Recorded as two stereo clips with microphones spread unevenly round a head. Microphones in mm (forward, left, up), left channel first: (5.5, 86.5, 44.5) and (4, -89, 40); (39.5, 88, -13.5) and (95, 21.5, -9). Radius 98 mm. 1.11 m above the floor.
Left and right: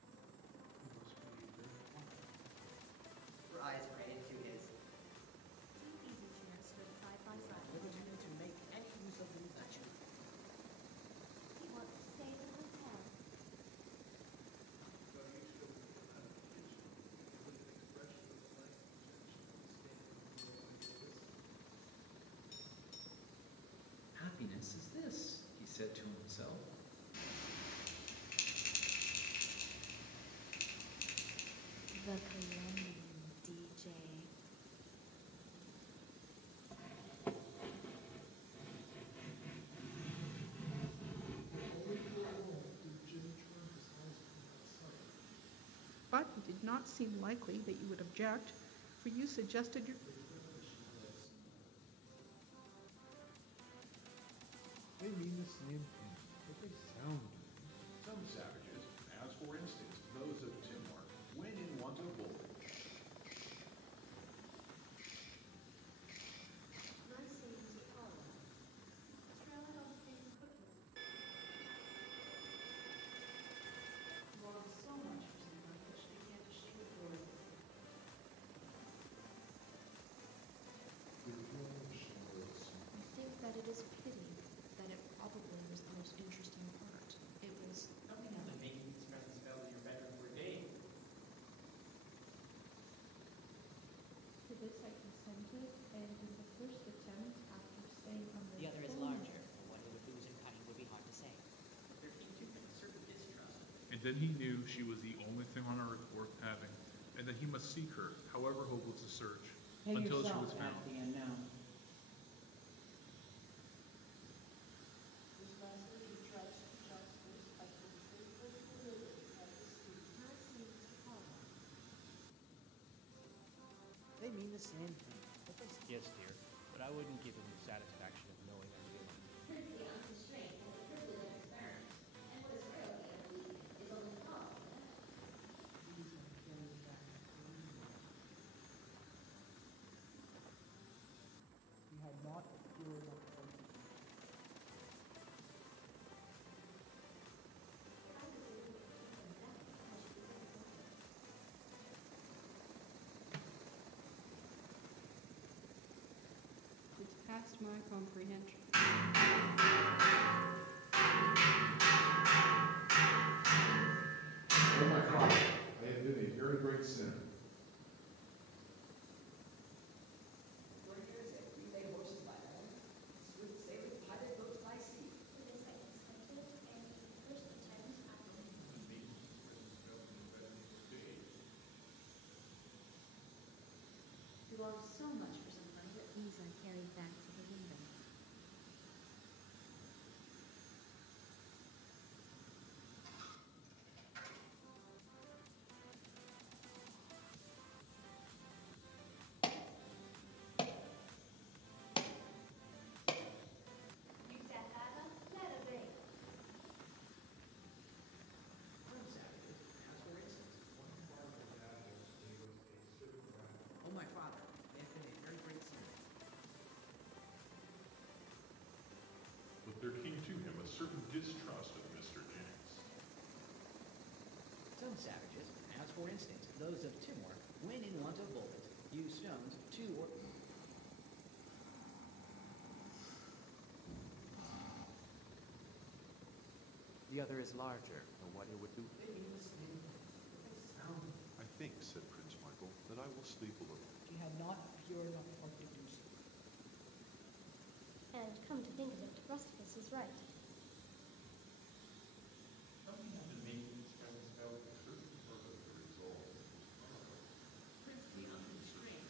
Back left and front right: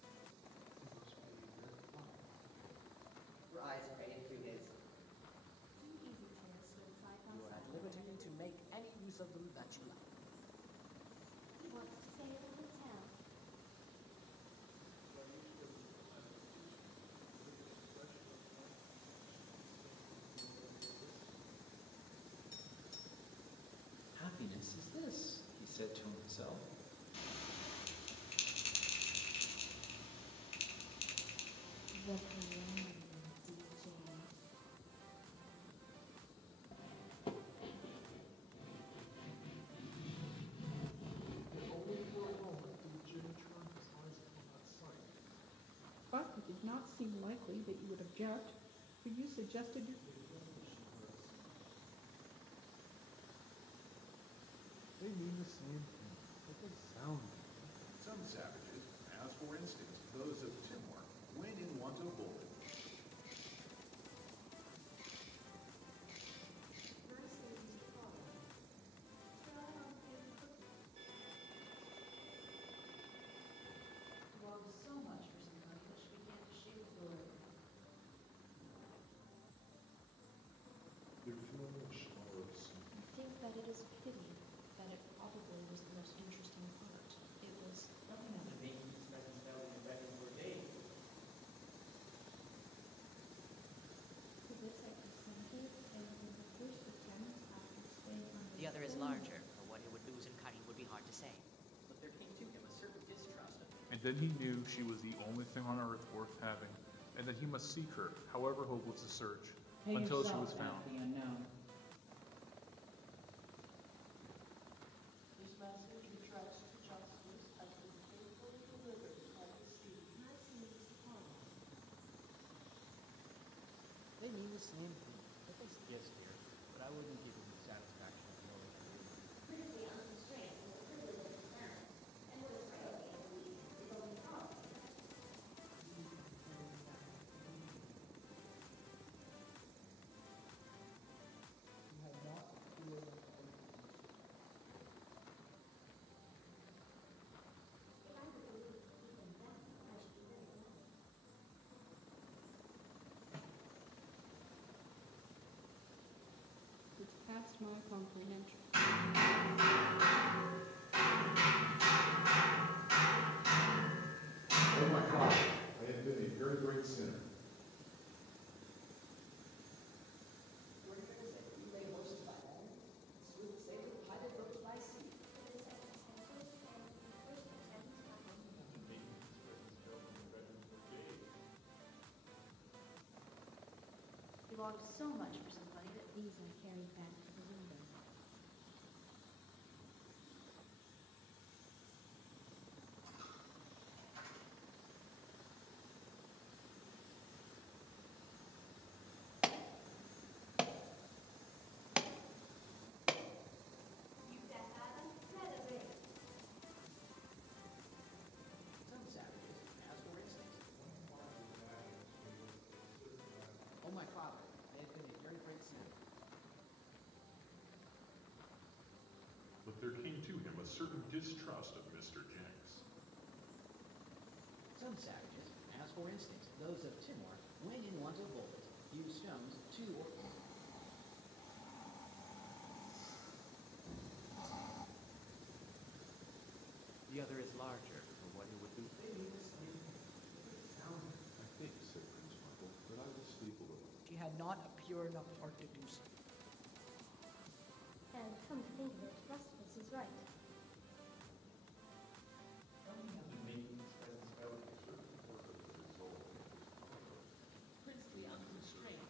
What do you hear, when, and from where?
0.8 s a man speaking: 45° right, 2 m
3.5 s a man speaking: 100° right, 3 m
5.8 s a woman speaking: 85° right, 1.5 m
7.3 s a man speaking: 85° left, 0.9 m
11.6 s a woman speaking: 35° right, 1.3 m
15.1 s a man speaking: 60° right, 4 m
20.4 s tapping: 90° left, 2.5 m
24.1 s a man speaking: 110° left, 1.5 m
27.1 s a bell: 135° left, 1.4 m
31.9 s a woman speaking: 175° left, 0.9 m
36.7 s cutlery clinking: 170° left, 0.6 m
41.5 s a woman speaking: 125° left, 3 m
46.1 s a woman speaking: 90° right, 0.6 m
50.0 s a man speaking: 110° right, 6 m
55.0 s a man speaking: 105° left, 0.5 m
58.0 s a man speaking: 10° left, 2 m
62.6 s a camera shutter: 135° left, 1.4 m
67.0 s a woman speaking: 15° right, 3.5 m
69.3 s a woman speaking: 130° right, 5 m
71.0 s a violin: 80° right, 0.6 m
74.3 s a woman speaking: 150° right, 5 m
81.2 s a man speaking: 60° left, 2.5 m
82.9 s a woman speaking: 55° right, 1.2 m
88.1 s a man speaking: 110° right, 4.5 m
94.5 s a woman speaking: 175° left, 1.2 m
98.6 s a man speaking: 35° left, 1.0 m
101.9 s a man speaking: 80° left, 2.5 m
103.9 s a man speaking: 85° left, 0.8 m
109.8 s a woman speaking: 30° right, 1.3 m
115.4 s a woman speaking: 15° left, 3.5 m
120.1 s a woman speaking: 10° right, 3 m
124.2 s a man speaking: 20° right, 0.7 m
125.9 s a man speaking: 50° right, 0.6 m
129.5 s a woman speaking: 135° right, 3 m
135.8 s a woman speaking: 150° right, 3 m
141.9 s a man speaking: 170° left, 0.8 m
148.0 s a woman speaking: 110° right, 4 m
153.3 s a microwave: 125° right, 0.7 m
157.0 s a woman speaking: 40° right, 0.7 m
158.7 s hammering: 95° right, 5.5 m
164.7 s a man speaking: 150° right, 2.5 m
170.8 s a man speaking: 50° right, 3 m
175.3 s a woman speaking: 110° right, 5.5 m
178.3 s a man speaking: 115° left, 3 m
184.5 s a woman speaking: 55° left, 2.5 m
186.1 s a woman speaking: 75° right, 1.0 m
193.0 s a dropped coin: 65° right, 4.5 m
199.4 s an alarm: 30° left, 0.9 m
204.3 s a woman speaking: 140° right, 3.5 m
208.9 s a man speaking: 120° left, 3 m
210.7 s a man speaking: 175° right, 5 m
213.8 s a man speaking: 110° left, 1.1 m
219.7 s a man speaking: 5° left, 2.5 m
224.8 s a man speaking: 50° right, 0.9 m
230.2 s snoring: 75° left, 1.2 m
233.8 s an explosion: 35° left, 1.7 m
237.1 s a man speaking: 145° left, 0.5 m
239.0 s a man speaking: 105° right, 5 m
241.4 s a man speaking: straight behind, 0.9 m
244.1 s a man speaking: 40° left, 1.1 m
248.1 s a woman speaking: 145° right, 0.9 m
252.9 s a man speaking: 110° right, 5.5 m
254.7 s a man speaking: 95° right, 3.5 m
257.8 s a woman speaking: 95° left, 2 m